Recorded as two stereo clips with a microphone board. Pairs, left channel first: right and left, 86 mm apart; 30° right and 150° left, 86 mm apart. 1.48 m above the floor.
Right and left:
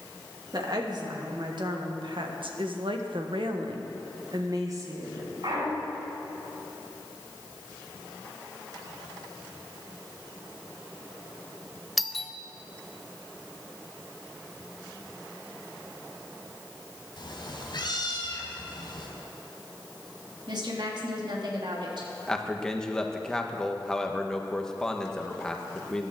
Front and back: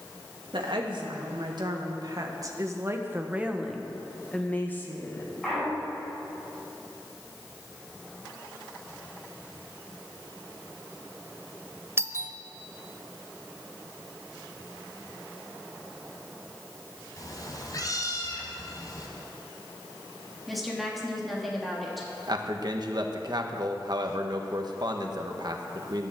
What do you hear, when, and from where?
0.5 s a woman speaking: 125° left, 2.5 m; by 5.3 s 25° left, 1.8 m
5.4 s a clunk: 55° left, 6.5 m
12.0 s a doorbell: straight behind, 0.7 m
17.2 s a cat meowing: 70° right, 3 m
20.5 s a woman speaking: 60° left, 2.5 m
22.3 s a man speaking: 175° right, 1.3 m